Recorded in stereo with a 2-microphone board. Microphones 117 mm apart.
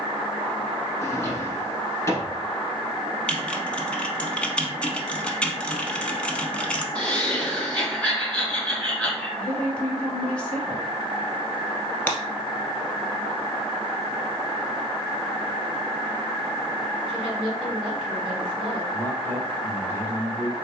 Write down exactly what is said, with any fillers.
Do they bring down mercy? Sudah delapan empat, sudah bagus banget. Not yet. I'm getting hungry.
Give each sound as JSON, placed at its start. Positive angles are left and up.
{"t": 1.0, "sound": "a drawer", "side_deg": 25, "distance_m": 0.9}
{"t": 3.3, "sound": "typing on a keyboard", "side_deg": 10, "distance_m": 0.6}
{"t": 7.0, "sound": "laughter", "side_deg": 10, "distance_m": 1.8}
{"t": 9.4, "sound": "a woman speaking", "side_deg": 10, "distance_m": 1.5}
{"t": 12.1, "sound": "breaking glass", "side_deg": 15, "distance_m": 1.1}
{"t": 17.1, "sound": "a woman speaking", "side_deg": -5, "distance_m": 1.8}
{"t": 18.9, "sound": "a man speaking", "side_deg": 15, "distance_m": 1.2}